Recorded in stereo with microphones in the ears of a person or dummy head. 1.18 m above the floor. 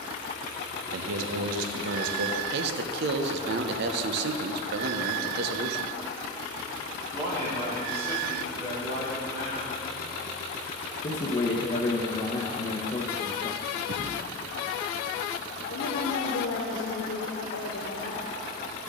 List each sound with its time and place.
0.9 s a man speaking: 80° right, 1.0 m
2.4 s a man speaking: 55° right (ahead or behind), 0.7 m
7.1 s a man speaking: 30° right (ahead or behind), 2 m
11.0 s a man speaking: 25° left (ahead or behind), 0.9 m
13.9 s a thud: 35° right (ahead or behind), 1.4 m
15.7 s a woman speaking: 75° left (ahead or behind), 2 m